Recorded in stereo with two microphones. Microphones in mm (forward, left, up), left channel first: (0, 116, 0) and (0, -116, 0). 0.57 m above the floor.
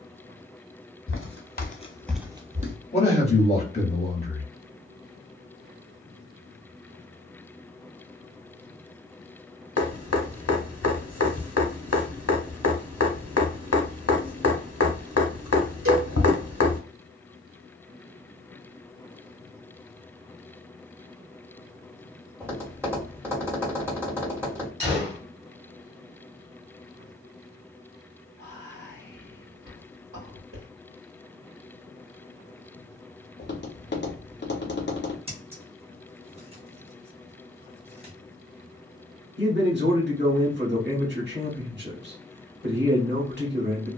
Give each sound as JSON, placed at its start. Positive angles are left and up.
{"t": 1.1, "sound": "footsteps", "side_deg": 60, "distance_m": 1.0}
{"t": 2.9, "sound": "a man speaking", "side_deg": 30, "distance_m": 1.1}
{"t": 9.8, "sound": "dripping", "side_deg": 80, "distance_m": 0.8}
{"t": 15.8, "sound": "a cowbell", "side_deg": -60, "distance_m": 0.8}
{"t": 22.4, "sound": "tapping", "side_deg": -10, "distance_m": 1.7}
{"t": 24.8, "sound": "a gunshot", "side_deg": -30, "distance_m": 1.1}
{"t": 28.4, "sound": "whispering", "side_deg": -60, "distance_m": 1.3}
{"t": 33.4, "sound": "tapping", "side_deg": 45, "distance_m": 0.9}
{"t": 35.3, "sound": "scissors", "side_deg": -25, "distance_m": 0.9}
{"t": 39.4, "sound": "a man speaking", "side_deg": -45, "distance_m": 1.3}